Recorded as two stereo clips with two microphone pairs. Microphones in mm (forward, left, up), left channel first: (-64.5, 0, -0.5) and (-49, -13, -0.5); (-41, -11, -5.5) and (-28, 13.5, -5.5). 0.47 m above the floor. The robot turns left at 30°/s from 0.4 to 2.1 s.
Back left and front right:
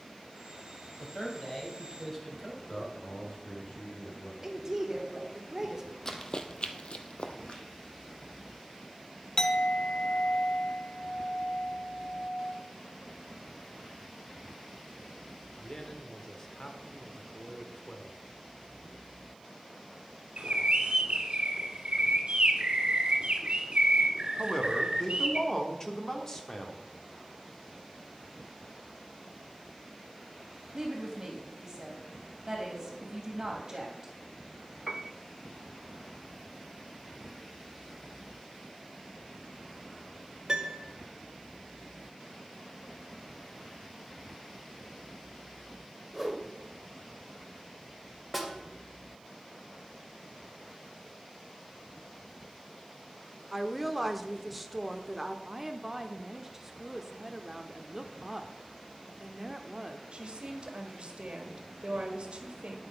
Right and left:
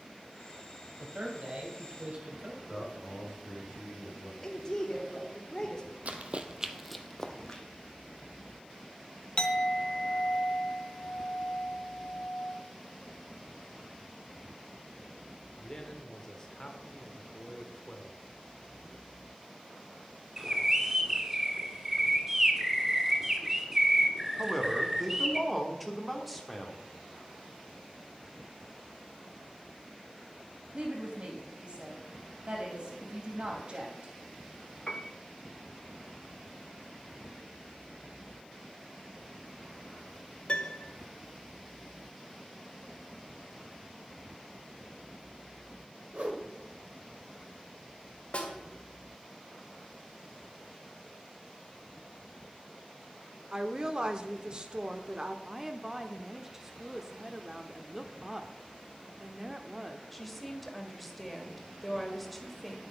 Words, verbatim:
The third day, he twisted toes up and all three shoes. Indeed, it was the greatest. Lennon was as happy as a boy of twelve. However, they belonged to the mouse family. Leave it with me, he said. That is, if you do not object. I realized with the storm that by and by he managed to screw his head around and look up. And there it was. She seemed to understand, though I was too faint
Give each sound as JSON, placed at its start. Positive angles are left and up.
{"t": 1.0, "sound": "a man speaking", "azimuth_deg": 100, "distance_m": 3.0}
{"t": 2.7, "sound": "a man speaking", "azimuth_deg": 125, "distance_m": 5.5}
{"t": 4.4, "sound": "a woman speaking", "azimuth_deg": -75, "distance_m": 1.6}
{"t": 6.0, "sound": "running footsteps", "azimuth_deg": 80, "distance_m": 1.2}
{"t": 9.4, "sound": "a clink", "azimuth_deg": -165, "distance_m": 0.8}
{"t": 15.6, "sound": "a man speaking", "azimuth_deg": -175, "distance_m": 1.4}
{"t": 20.4, "sound": "a bird", "azimuth_deg": -10, "distance_m": 1.9}
{"t": 24.4, "sound": "a man speaking", "azimuth_deg": 145, "distance_m": 1.4}
{"t": 30.7, "sound": "a woman speaking", "azimuth_deg": 25, "distance_m": 3.0}
{"t": 34.9, "sound": "a piano", "azimuth_deg": -85, "distance_m": 0.8}
{"t": 40.5, "sound": "a piano", "azimuth_deg": -90, "distance_m": 1.4}
{"t": 46.1, "sound": "a whoosh", "azimuth_deg": 45, "distance_m": 1.6}
{"t": 48.3, "sound": "a snare drum", "azimuth_deg": -130, "distance_m": 2.0}
{"t": 53.5, "sound": "a woman speaking", "azimuth_deg": 45, "distance_m": 0.8}
{"t": 55.5, "sound": "a woman speaking", "azimuth_deg": 10, "distance_m": 0.8}
{"t": 60.1, "sound": "a woman speaking", "azimuth_deg": -30, "distance_m": 1.6}